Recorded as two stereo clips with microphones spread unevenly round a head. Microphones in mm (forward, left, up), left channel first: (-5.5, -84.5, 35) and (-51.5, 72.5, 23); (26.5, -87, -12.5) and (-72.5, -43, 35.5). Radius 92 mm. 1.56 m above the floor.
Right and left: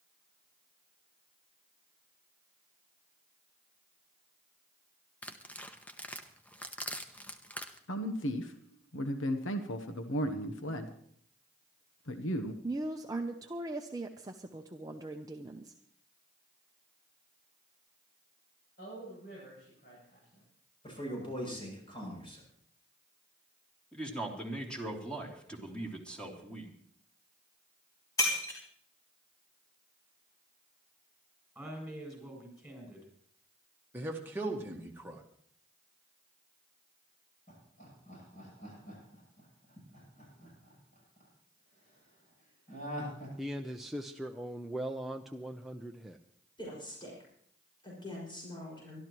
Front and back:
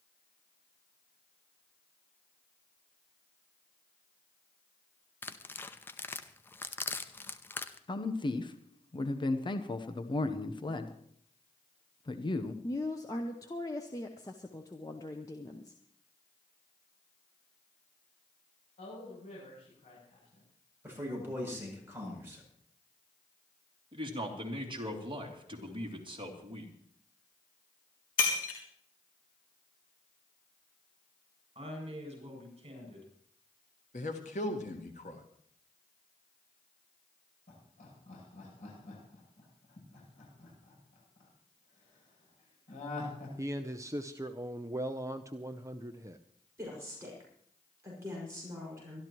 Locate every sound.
5.2 s tearing paper: 130° right, 0.8 m
7.9 s a man speaking: 70° right, 1.1 m
12.6 s a woman speaking: 35° left, 0.7 m
18.8 s a man speaking: 30° right, 8 m
20.8 s a man speaking: 135° right, 8 m
23.9 s a man speaking: 160° right, 3 m
28.2 s breaking glass: straight ahead, 4 m
31.6 s a woman speaking: 170° right, 8 m
33.9 s a man speaking: 25° left, 1.5 m
37.5 s laughter: 20° right, 9.5 m
43.4 s a man speaking: 165° right, 0.6 m
46.6 s a woman speaking: 135° right, 6 m